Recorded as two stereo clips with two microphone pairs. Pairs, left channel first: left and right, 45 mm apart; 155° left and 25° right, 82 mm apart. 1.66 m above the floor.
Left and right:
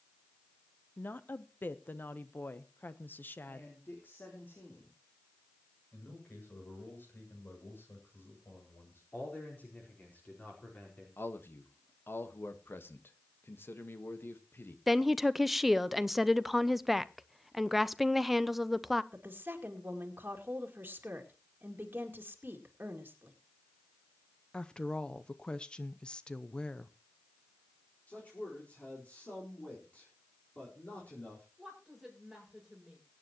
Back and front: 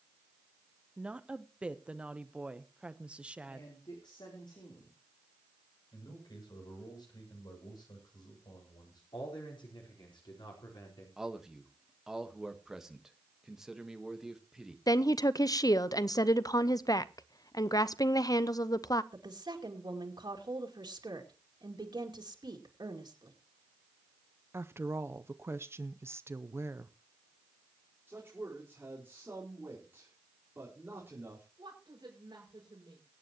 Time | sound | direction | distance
1.0 | a woman speaking | 50° left | 0.9 m
3.5 | a man speaking | 130° left | 3.5 m
5.9 | a man speaking | 125° left | 7 m
9.1 | a man speaking | 140° left | 4 m
11.2 | a man speaking | 55° left | 1.4 m
14.9 | a woman speaking | 175° right | 0.6 m
19.1 | a woman speaking | 45° right | 2.5 m
24.5 | a woman speaking | 25° left | 0.6 m
28.1 | a man speaking | 35° left | 4.5 m
31.6 | a woman speaking | straight ahead | 6 m